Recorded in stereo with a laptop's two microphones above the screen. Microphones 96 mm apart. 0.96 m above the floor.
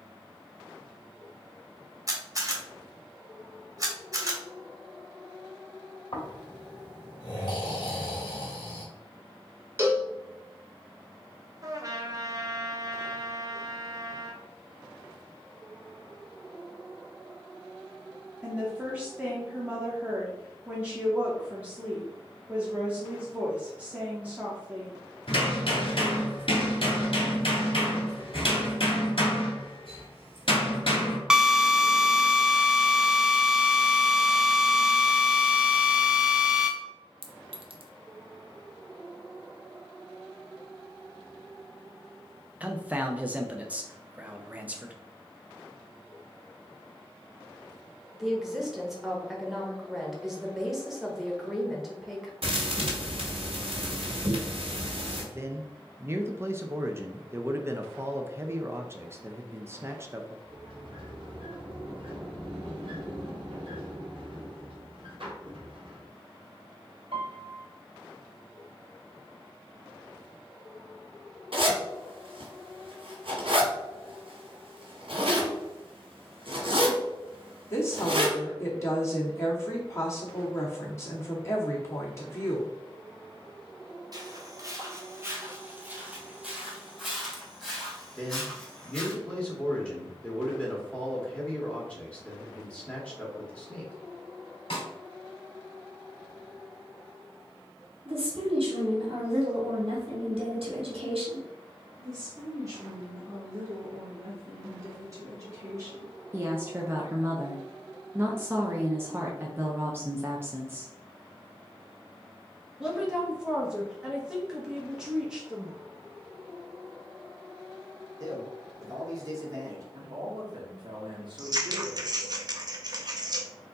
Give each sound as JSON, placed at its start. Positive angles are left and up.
{"t": 2.1, "sound": "a camera shutter", "side_deg": -35, "distance_m": 1.4}
{"t": 6.1, "sound": "snoring", "side_deg": 50, "distance_m": 2.0}
{"t": 9.8, "sound": "a cowbell", "side_deg": -25, "distance_m": 1.1}
{"t": 11.6, "sound": "a trumpet", "side_deg": -35, "distance_m": 0.6}
{"t": 18.4, "sound": "a woman speaking", "side_deg": -15, "distance_m": 0.8}
{"t": 25.3, "sound": "hammering", "side_deg": 60, "distance_m": 2.0}
{"t": 31.3, "sound": "a drill", "side_deg": -10, "distance_m": 0.5}
{"t": 37.2, "sound": "a clink", "side_deg": -70, "distance_m": 0.5}
{"t": 42.6, "sound": "a man speaking", "side_deg": -15, "distance_m": 0.7}
{"t": 48.1, "sound": "a woman speaking", "side_deg": -5, "distance_m": 0.9}
{"t": 52.4, "sound": "a thud", "side_deg": -80, "distance_m": 1.6}
{"t": 55.3, "sound": "a man speaking", "side_deg": -25, "distance_m": 0.6}
{"t": 60.4, "sound": "a sliding door", "side_deg": -65, "distance_m": 1.7}
{"t": 67.1, "sound": "a piano", "side_deg": -80, "distance_m": 1.3}
{"t": 71.5, "sound": "a zipper", "side_deg": -70, "distance_m": 1.8}
{"t": 77.7, "sound": "a woman speaking", "side_deg": 30, "distance_m": 2.0}
{"t": 84.1, "sound": "footsteps", "side_deg": -40, "distance_m": 1.4}
{"t": 88.1, "sound": "a man speaking", "side_deg": 10, "distance_m": 2.0}
{"t": 94.7, "sound": "a snare drum", "side_deg": 65, "distance_m": 1.6}
{"t": 98.0, "sound": "a woman speaking", "side_deg": -75, "distance_m": 2.0}
{"t": 102.0, "sound": "a woman speaking", "side_deg": -30, "distance_m": 1.1}
{"t": 106.3, "sound": "a woman speaking", "side_deg": -25, "distance_m": 0.7}
{"t": 112.8, "sound": "a woman speaking", "side_deg": -5, "distance_m": 1.3}
{"t": 118.2, "sound": "a man speaking", "side_deg": -35, "distance_m": 1.3}
{"t": 119.9, "sound": "a man speaking", "side_deg": -55, "distance_m": 1.4}
{"t": 121.4, "sound": "scissors", "side_deg": -45, "distance_m": 0.5}